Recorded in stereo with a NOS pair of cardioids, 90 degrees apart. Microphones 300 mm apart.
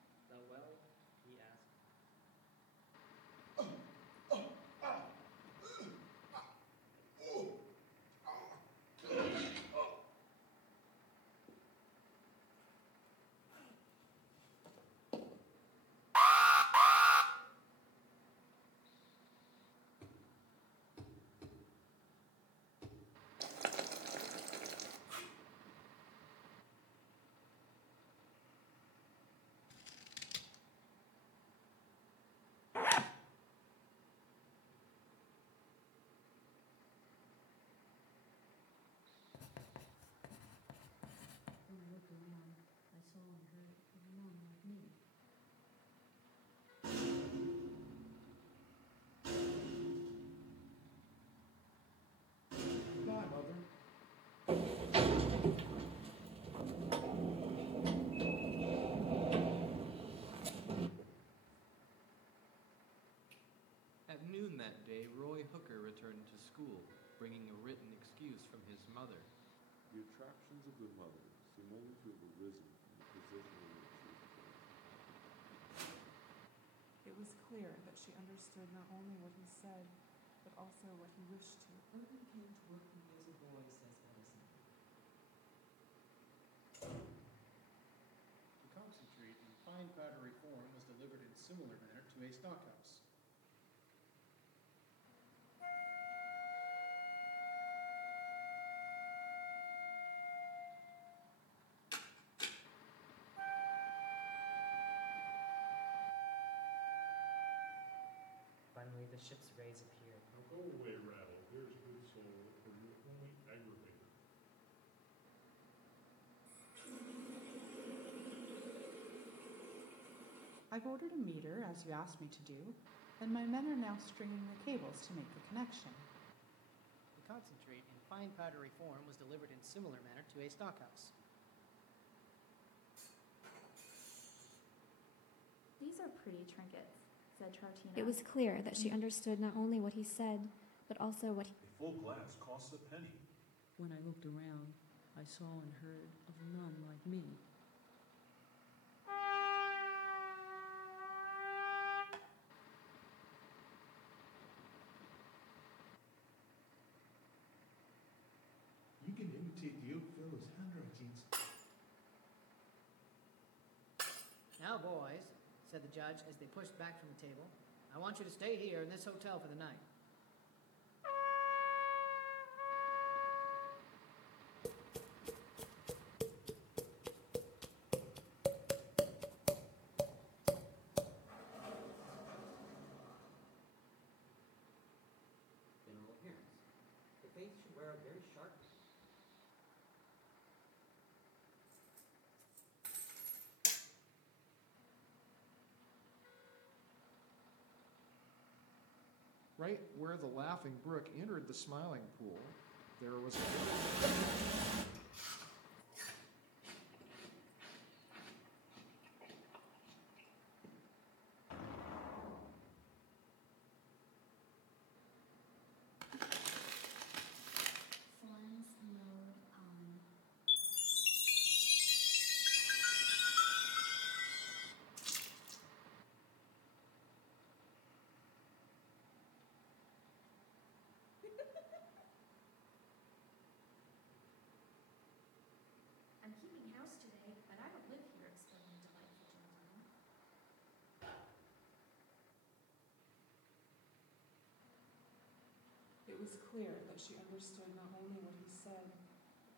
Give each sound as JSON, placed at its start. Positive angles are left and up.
{"t": 0.3, "sound": "a man speaking", "azimuth_deg": -35, "distance_m": 1.7}
{"t": 3.6, "sound": "a shout", "azimuth_deg": -70, "distance_m": 5.5}
{"t": 9.0, "sound": "a drawer", "azimuth_deg": -60, "distance_m": 3.0}
{"t": 11.5, "sound": "a zipper", "azimuth_deg": 20, "distance_m": 1.8}
{"t": 16.1, "sound": "an alarm", "azimuth_deg": -5, "distance_m": 1.1}
{"t": 20.0, "sound": "a thud", "azimuth_deg": -5, "distance_m": 3.0}
{"t": 23.4, "sound": "boiling", "azimuth_deg": -35, "distance_m": 1.0}
{"t": 25.1, "sound": "tape being pulled", "azimuth_deg": -65, "distance_m": 6.0}
{"t": 29.7, "sound": "scissors", "azimuth_deg": 40, "distance_m": 0.8}
{"t": 32.8, "sound": "a zipper", "azimuth_deg": 5, "distance_m": 0.5}
{"t": 39.3, "sound": "writing", "azimuth_deg": 50, "distance_m": 0.8}
{"t": 41.7, "sound": "a woman speaking", "azimuth_deg": 10, "distance_m": 3.5}
{"t": 46.8, "sound": "a rattle", "azimuth_deg": -70, "distance_m": 3.0}
{"t": 53.0, "sound": "a man speaking", "azimuth_deg": 35, "distance_m": 1.7}
{"t": 54.5, "sound": "a sliding door", "azimuth_deg": -20, "distance_m": 0.6}
{"t": 61.0, "sound": "a finger snap", "azimuth_deg": -50, "distance_m": 4.0}
{"t": 64.1, "sound": "a man speaking", "azimuth_deg": -70, "distance_m": 0.9}
{"t": 69.9, "sound": "a man speaking", "azimuth_deg": -35, "distance_m": 1.1}
{"t": 75.7, "sound": "a whoosh", "azimuth_deg": -60, "distance_m": 1.4}
{"t": 77.0, "sound": "a woman speaking", "azimuth_deg": -10, "distance_m": 1.3}
{"t": 81.9, "sound": "a woman speaking", "azimuth_deg": -70, "distance_m": 2.0}
{"t": 86.7, "sound": "a door slam", "azimuth_deg": 20, "distance_m": 4.5}
{"t": 88.6, "sound": "a man speaking", "azimuth_deg": -35, "distance_m": 2.0}
{"t": 95.6, "sound": "a flute", "azimuth_deg": 35, "distance_m": 0.8}
{"t": 101.9, "sound": "a camera shutter", "azimuth_deg": 15, "distance_m": 1.6}
{"t": 103.4, "sound": "a flute", "azimuth_deg": -65, "distance_m": 5.5}
{"t": 108.8, "sound": "a man speaking", "azimuth_deg": 0, "distance_m": 3.0}
{"t": 110.3, "sound": "a man speaking", "azimuth_deg": -60, "distance_m": 2.5}
{"t": 116.5, "sound": "a running tap", "azimuth_deg": -10, "distance_m": 1.8}
{"t": 120.7, "sound": "a woman speaking", "azimuth_deg": -15, "distance_m": 1.1}
{"t": 127.2, "sound": "a man speaking", "azimuth_deg": -65, "distance_m": 0.7}
{"t": 133.0, "sound": "a clunk", "azimuth_deg": -45, "distance_m": 4.0}
{"t": 135.8, "sound": "a woman speaking", "azimuth_deg": 50, "distance_m": 0.9}
{"t": 138.0, "sound": "a woman speaking", "azimuth_deg": 25, "distance_m": 0.5}
{"t": 141.6, "sound": "a man speaking", "azimuth_deg": -10, "distance_m": 4.0}
{"t": 143.8, "sound": "a woman speaking", "azimuth_deg": 40, "distance_m": 0.7}
{"t": 149.1, "sound": "a trumpet", "azimuth_deg": 45, "distance_m": 2.5}
{"t": 152.1, "sound": "tapping", "azimuth_deg": -70, "distance_m": 1.3}
{"t": 159.0, "sound": "a man speaking", "azimuth_deg": 35, "distance_m": 2.5}
{"t": 161.3, "sound": "breaking glass", "azimuth_deg": -70, "distance_m": 5.5}
{"t": 164.6, "sound": "a man speaking", "azimuth_deg": -50, "distance_m": 1.1}
{"t": 171.0, "sound": "a trumpet", "azimuth_deg": 65, "distance_m": 0.5}
{"t": 174.7, "sound": "tapping", "azimuth_deg": 0, "distance_m": 0.6}
{"t": 181.1, "sound": "a sliding door", "azimuth_deg": 10, "distance_m": 3.0}
{"t": 185.9, "sound": "a man speaking", "azimuth_deg": -5, "distance_m": 2.5}
{"t": 188.6, "sound": "a dropped coin", "azimuth_deg": -40, "distance_m": 4.5}
{"t": 193.7, "sound": "hammering", "azimuth_deg": 25, "distance_m": 1.2}
{"t": 199.6, "sound": "a man speaking", "azimuth_deg": -60, "distance_m": 0.9}
{"t": 203.3, "sound": "breathing", "azimuth_deg": -20, "distance_m": 1.8}
{"t": 204.9, "sound": "chewing", "azimuth_deg": -5, "distance_m": 4.0}
{"t": 211.5, "sound": "an explosion", "azimuth_deg": 60, "distance_m": 1.4}
{"t": 216.0, "sound": "crumpling", "azimuth_deg": -60, "distance_m": 1.3}
{"t": 218.1, "sound": "a woman speaking", "azimuth_deg": -70, "distance_m": 4.0}
{"t": 220.5, "sound": "a chime", "azimuth_deg": 45, "distance_m": 0.8}
{"t": 225.0, "sound": "a splash", "azimuth_deg": 0, "distance_m": 1.5}
{"t": 231.2, "sound": "a giggle", "azimuth_deg": 30, "distance_m": 1.2}
{"t": 236.2, "sound": "a woman speaking", "azimuth_deg": -65, "distance_m": 3.5}
{"t": 241.0, "sound": "knocking", "azimuth_deg": -40, "distance_m": 2.5}
{"t": 246.1, "sound": "a woman speaking", "azimuth_deg": 15, "distance_m": 3.0}